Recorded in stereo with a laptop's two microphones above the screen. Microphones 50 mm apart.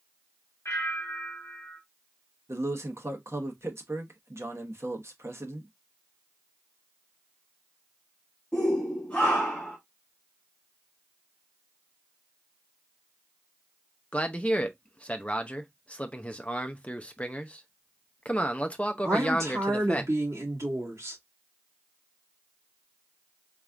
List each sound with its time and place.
0.7 s a bell: 70° left (ahead or behind), 1.0 m
2.5 s a man speaking: 65° right (ahead or behind), 1.0 m
8.5 s a shout: 25° left (ahead or behind), 1.0 m
14.1 s a man speaking: 30° left (ahead or behind), 0.6 m
19.0 s a woman speaking: 80° right, 1.5 m